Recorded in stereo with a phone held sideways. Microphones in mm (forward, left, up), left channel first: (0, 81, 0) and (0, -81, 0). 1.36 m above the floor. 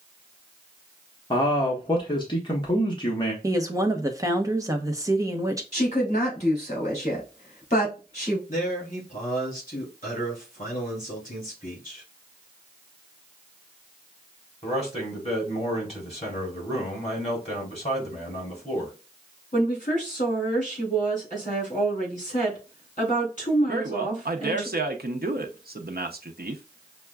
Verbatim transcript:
Ah, what has decomposed you, ma'am? He is one of the founders of the city in which she could not do so as yet, but she... There he paused to utter a final insulting speech. Thrusting the bed more into the center of the room, I knelt down beside the man on the floor. When we first saw her, she was, as I have already said, about two miles Very well. off. I dare say I can do it, said the master thief.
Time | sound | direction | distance
1.3 | a man speaking | 30° left (ahead or behind) | 1.1 m
3.4 | a woman speaking | 20° right (ahead or behind) | 0.8 m
5.7 | a woman speaking | 45° left (ahead or behind) | 2.5 m
8.5 | a man speaking | 55° left (ahead or behind) | 3 m
14.6 | a man speaking | 40° left (ahead or behind) | 2.5 m
19.5 | a woman speaking | 50° left (ahead or behind) | 3 m
23.7 | a man speaking | 75° right (ahead or behind) | 0.7 m